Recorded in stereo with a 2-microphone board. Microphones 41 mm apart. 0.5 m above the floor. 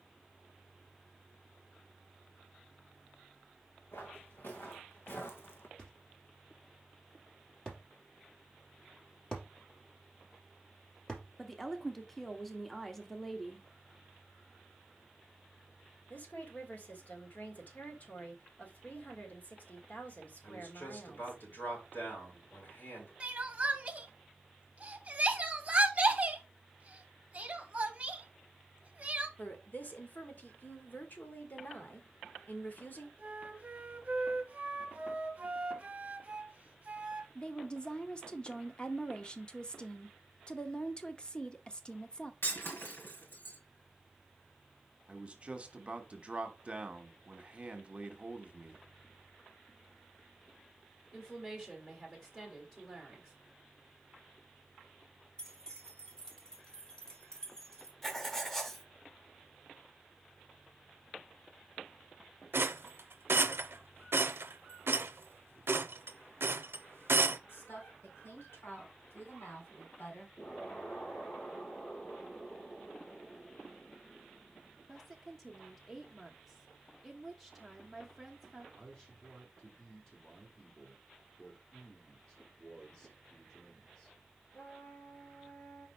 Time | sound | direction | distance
3.9 | footsteps | 70° left (ahead or behind) | 2.5 m
5.8 | a thud | 20° left (ahead or behind) | 2.5 m
11.4 | a woman speaking | 5° left (ahead or behind) | 0.9 m
16.1 | a woman speaking | 45° left (ahead or behind) | 1.7 m
20.4 | a man speaking | 55° left (ahead or behind) | 4.5 m
23.2 | crying | 35° right (ahead or behind) | 1.1 m
29.4 | a woman speaking | 45° left (ahead or behind) | 1.3 m
33.2 | a flute | 35° right (ahead or behind) | 1.1 m
37.4 | a woman speaking | 25° left (ahead or behind) | 0.7 m
42.4 | breaking glass | 55° left (ahead or behind) | 4.5 m
45.1 | a man speaking | 30° right (ahead or behind) | 1.2 m
51.1 | a woman speaking | 5° left (ahead or behind) | 2.5 m
55.4 | keys jangling | 15° left (ahead or behind) | 2 m
58.0 | writing | 5° left (ahead or behind) | 1.0 m
62.5 | a rattle | 75° right (ahead or behind) | 0.6 m
67.5 | a woman speaking | 80° left | 3.5 m
70.4 | an explosion | 50° left (ahead or behind) | 4 m
74.9 | a woman speaking | 5° left (ahead or behind) | 1.0 m
78.8 | a man speaking | 10° left (ahead or behind) | 1.6 m
84.5 | a trumpet | 60° left (ahead or behind) | 4 m